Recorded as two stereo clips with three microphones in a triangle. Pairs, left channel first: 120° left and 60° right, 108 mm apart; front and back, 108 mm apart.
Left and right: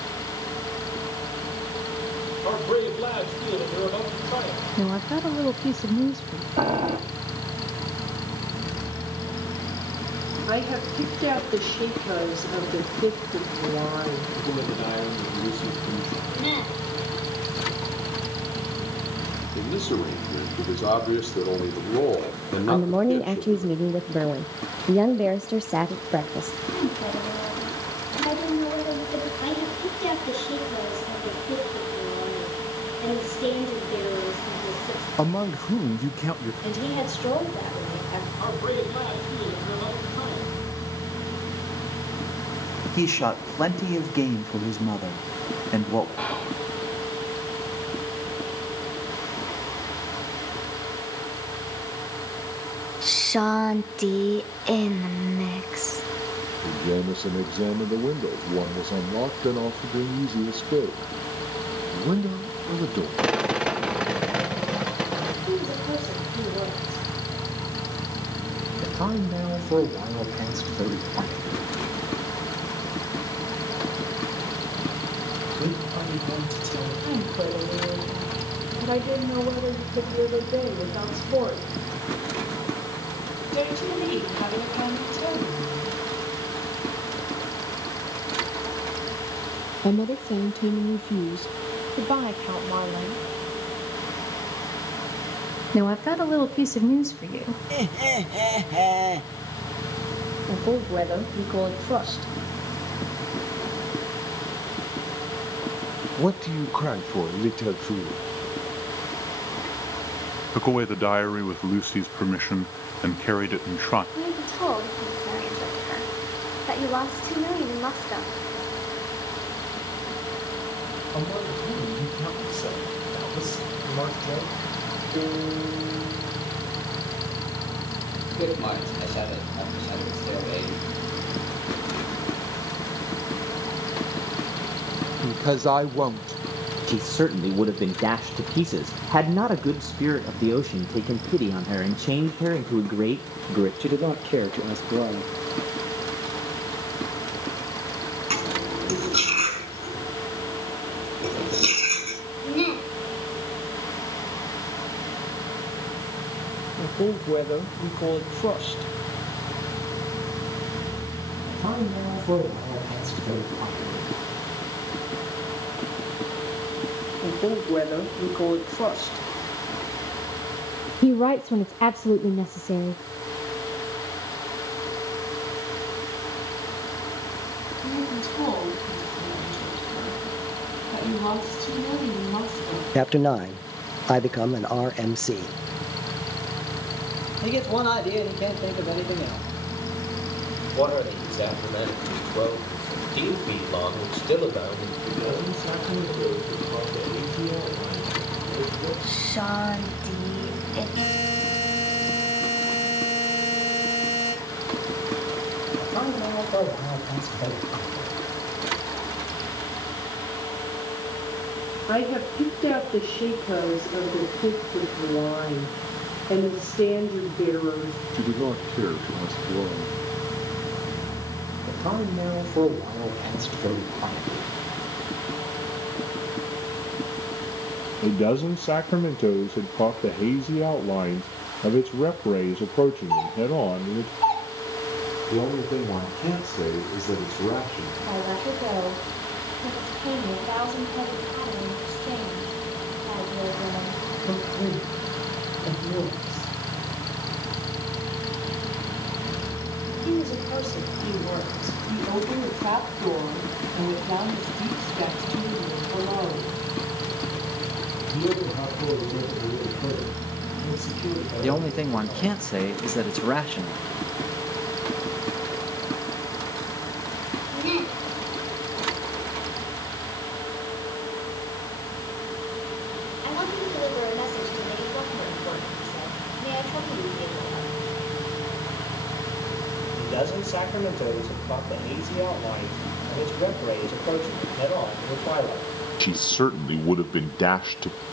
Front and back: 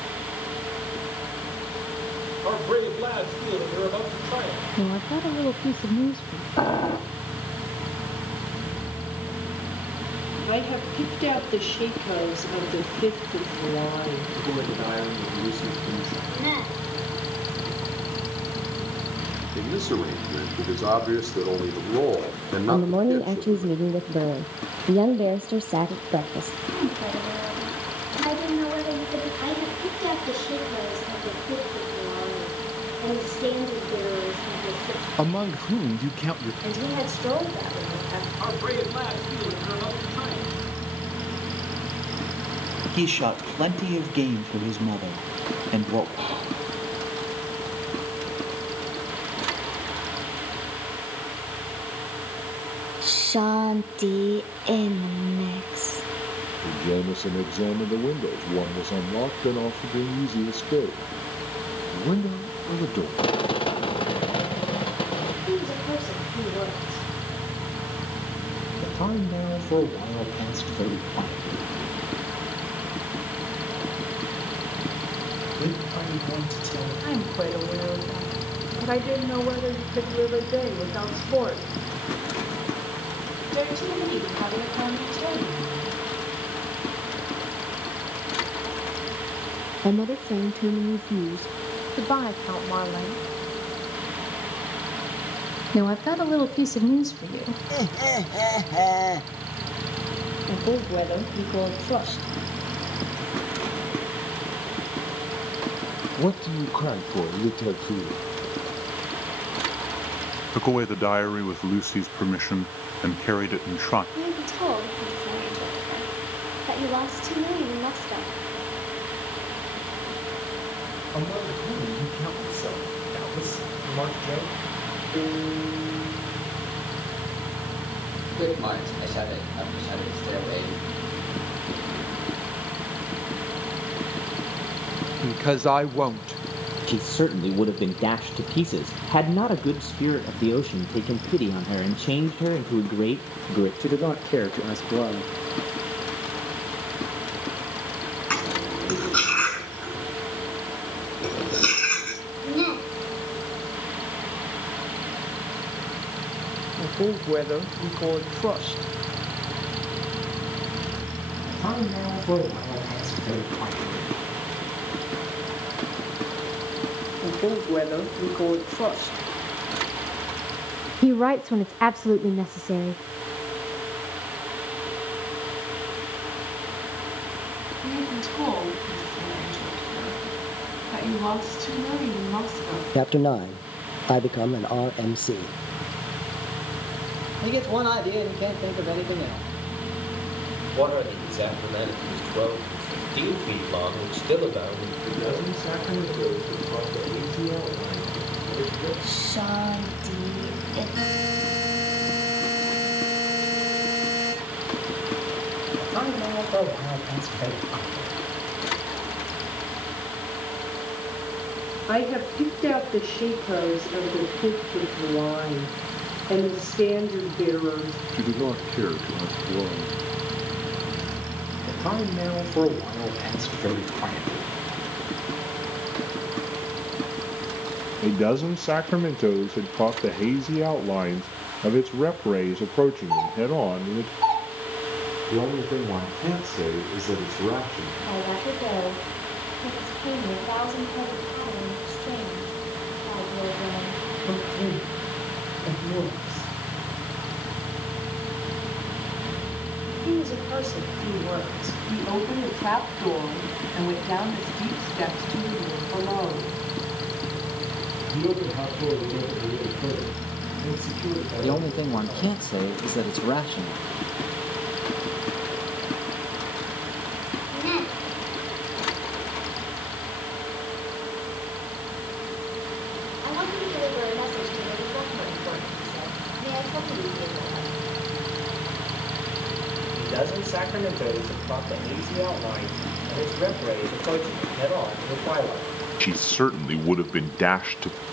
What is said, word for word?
Our brave lads feel that they're about to triumph. Well, I've got a little piece of news for you. I have picked out the Shakos of the fifth of July. Beloved island of Lucifer's. In this arrangement, it is obvious that only the role and not On the morning the after his meeting with Berwin, the young barrister sat at breakfast. I don't know whether you could... I have picked out the Shakos of the fifth of July and the standard bearers of the sixth. Among whom you count your... And he had strolled that way. Our brave lads feel that they're about to triumph. He shot plenty of game for his mother, and what... Shanti in the mix. Jameson examined the windows. One was unlocked and offered an easy escape. The window or the door? He was a person who was. The time now for a while passed very quietly. When are you going to tell me? I'm quite aware of that. But I didn't know whether you could live a day without sport. There are too many to have a family tell you. My mother phoned him and refused. Goodbye, Count Marlene. Now I've got a little piece of news for you. In cold weather, we call it frost. What do you cry for, little fool? Took away the diary with Lucy's permission and carried it in trunk. I have been told, Miss Interpreter, that you lost two million in Moscow. Among whom you count yourself, doubtless, remarked Joe. Quick, March, I shouted up the shuttered stairway. Because I won't. She certainly would have been dashed to pieces had not a good spirit of the ocean taken pity on her and changed her into a great grit. She did not care to ask why. In cold weather, we call it frost. Time now for a while past very quietly. In cold weather, we call it frost. He writes when it's absolutely necessary. I have been told, Mister Interpreter, that you lost two million in Moscow. Chapter nine. I become an R M C. He gets one idea and he can't think of anything else. What are these apparatus twelve and fifteen feet long which still abound in a dozen sacramentos across the Asiatic island? Shanti. Time now for a while past bedtime. I have picked out the Shakos of the fifth of July and the standard bearers. She did not care to ask why. The time now for a while passed very quietly. A dozen Sacramentos had caught the hazy outlines of its rep rays approaching them head-on. With... The only thing one can't say is that it's rational. I let her go. It's paying me a thousand heavy cattle in exchange. Five-year-old woman. Complete. And yours. He was a person. He worked. He opened the trap door and went down the steep steps to the room below. The open half door was open a little further. The only thing one can't say is that it's rational. I want you to deliver a message to Lady Throckmorton for me, he said. May I trouble you, Lady? A dozen Sacramentos had caught the hazy outlines of its rep rays approaching it head-on in the twilight. She certainly would have been dashed to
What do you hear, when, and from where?
2.4 s a man speaking: 135° left, 5.5 m
4.8 s a woman speaking: 35° left, 0.7 m
6.6 s boiling: 45° right, 1.8 m
10.5 s a woman speaking: 10° right, 3 m
14.3 s a man speaking: 125° left, 7 m
16.3 s a woman speaking: 115° left, 6 m
19.6 s a man speaking: 125° left, 2.5 m
22.7 s a woman speaking: 140° right, 0.6 m
26.7 s a woman speaking: 120° left, 8.5 m
29.4 s a woman speaking: 125° left, 10 m
35.2 s a man speaking: 80° left, 0.8 m
36.6 s a woman speaking: 120° left, 4 m
38.4 s a man speaking: 95° left, 9.5 m
42.9 s a man speaking: straight behind, 1.5 m
46.2 s whispering: 165° right, 1.5 m
53.0 s a woman speaking: 155° right, 1.4 m
56.5 s a man speaking: 25° right, 1.2 m
63.2 s a rattle: 20° left, 0.9 m
65.5 s a woman speaking: 35° right, 8.5 m
68.8 s a man speaking: 5° right, 2.5 m
75.6 s a man speaking: 30° right, 5.5 m
77.0 s a woman speaking: 80° right, 4 m
83.5 s a woman speaking: 130° left, 7 m
89.8 s a woman speaking: 115° left, 0.9 m
92.0 s a woman speaking: 50° right, 1.2 m
95.7 s a woman speaking: 55° left, 1.4 m
97.7 s laughter: 55° right, 0.7 m
100.5 s a woman speaking: 10° right, 1.8 m
106.2 s a man speaking: 35° left, 1.1 m
110.5 s a man speaking: 55° left, 0.7 m
114.2 s a woman speaking: 165° right, 2.5 m
121.1 s a man speaking: 75° left, 4.5 m
125.1 s a piano: 75° right, 5.5 m
128.4 s a man speaking: 130° left, 7.5 m
135.2 s a woman speaking: 100° right, 0.7 m
136.9 s a man speaking: 10° right, 0.8 m
143.8 s a man speaking: 60° right, 1.3 m
148.3 s cutlery clinking: 75° right, 7.5 m
152.4 s a woman speaking: 130° left, 5.5 m
156.8 s a woman speaking: 100° left, 1.1 m
161.5 s a man speaking: 55° right, 7.5 m
167.2 s a woman speaking: 65° left, 1.9 m
171.0 s a woman speaking: 100° left, 0.5 m
177.8 s a woman speaking: 95° left, 9 m
182.9 s a man speaking: 35° left, 0.7 m
187.4 s a man speaking: 145° left, 3 m
190.8 s a man speaking: 150° left, 4.5 m
195.0 s a man speaking: 45° right, 10 m
199.0 s a woman speaking: 160° right, 2.5 m
201.0 s a buzzer: 120° left, 8 m
205.8 s a man speaking: 90° left, 7.5 m
211.9 s a woman speaking: 80° left, 3 m
218.1 s a man speaking: 105° right, 1.6 m
221.7 s a man speaking: 85° right, 3.5 m
228.0 s a man speaking: 95° left, 0.9 m
233.1 s a doorbell: 125° left, 9.5 m
235.3 s a man speaking: 120° left, 2.5 m
238.0 s a woman speaking: 30° right, 5.5 m
244.2 s a man speaking: 70° left, 4.5 m
250.0 s a woman speaking: 115° left, 6.5 m
251.9 s a woman speaking: 75° right, 7 m
258.1 s a man speaking: 105° left, 7.5 m
261.4 s a man speaking: 40° left, 1.2 m
267.5 s a woman speaking: 70° right, 7.5 m
273.2 s a woman speaking: 130° left, 5.5 m
280.0 s a man speaking: 110° left, 6.5 m
286.0 s a man speaking: 75° left, 0.8 m